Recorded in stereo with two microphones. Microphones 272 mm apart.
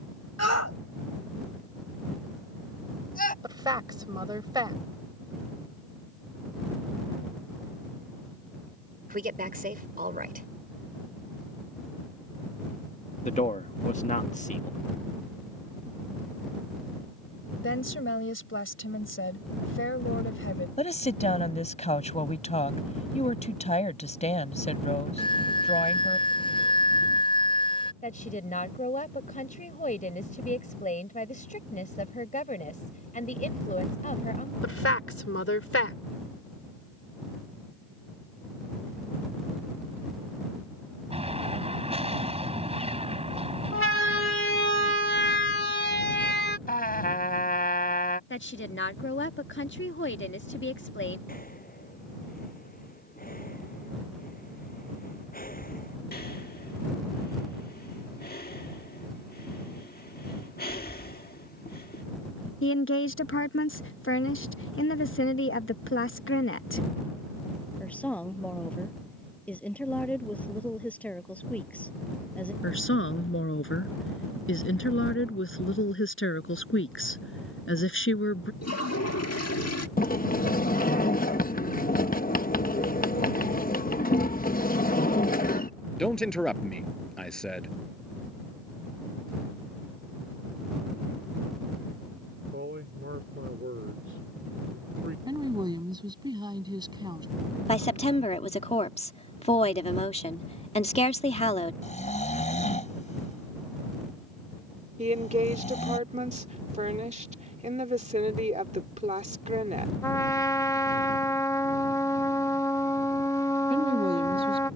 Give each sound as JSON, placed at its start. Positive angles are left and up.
{"t": 0.4, "sound": "a shout", "side_deg": 70}
{"t": 3.4, "sound": "a woman speaking", "side_deg": -15}
{"t": 9.1, "sound": "a woman speaking", "side_deg": -30}
{"t": 13.2, "sound": "a man speaking", "side_deg": 25}
{"t": 17.6, "sound": "a woman speaking", "side_deg": 50}
{"t": 20.8, "sound": "a woman speaking", "side_deg": 25}
{"t": 25.2, "sound": "a flute", "side_deg": 20}
{"t": 28.0, "sound": "a woman speaking", "side_deg": 30}
{"t": 34.6, "sound": "a woman speaking", "side_deg": 55}
{"t": 41.1, "sound": "an explosion", "side_deg": -20}
{"t": 43.7, "sound": "a siren", "side_deg": 50}
{"t": 46.7, "sound": "a trumpet", "side_deg": 30}
{"t": 48.3, "sound": "a woman speaking", "side_deg": 45}
{"t": 51.3, "sound": "breathing", "side_deg": 30}
{"t": 56.1, "sound": "breathing", "side_deg": 35}
{"t": 62.6, "sound": "a woman speaking", "side_deg": 50}
{"t": 67.8, "sound": "a woman speaking", "side_deg": 5}
{"t": 72.6, "sound": "a woman speaking", "side_deg": 50}
{"t": 78.6, "sound": "a toilet flushing", "side_deg": 65}
{"t": 80.0, "sound": "a sliding door", "side_deg": 30}
{"t": 86.0, "sound": "a man speaking", "side_deg": 5}
{"t": 92.5, "sound": "a man speaking", "side_deg": -45}
{"t": 95.3, "sound": "a woman speaking", "side_deg": -15}
{"t": 97.7, "sound": "a woman speaking", "side_deg": 25}
{"t": 101.8, "sound": "snoring", "side_deg": 25}
{"t": 105.0, "sound": "a woman speaking", "side_deg": -25}
{"t": 110.0, "sound": "a trumpet", "side_deg": 10}
{"t": 113.7, "sound": "a woman speaking", "side_deg": -20}